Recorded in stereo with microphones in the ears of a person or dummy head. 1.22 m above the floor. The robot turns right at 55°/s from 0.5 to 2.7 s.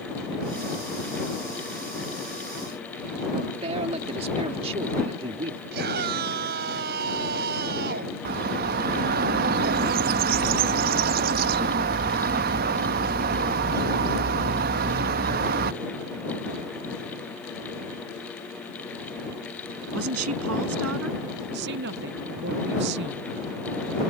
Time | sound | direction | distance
3.6 | a man speaking | 35° right (ahead or behind) | ?
5.7 | a scream | 55° right (ahead or behind) | ?
8.2 | a bird | 50° right (ahead or behind) | ?
19.9 | a woman speaking | 90° right | ?
21.5 | a woman speaking | 55° right (ahead or behind) | ?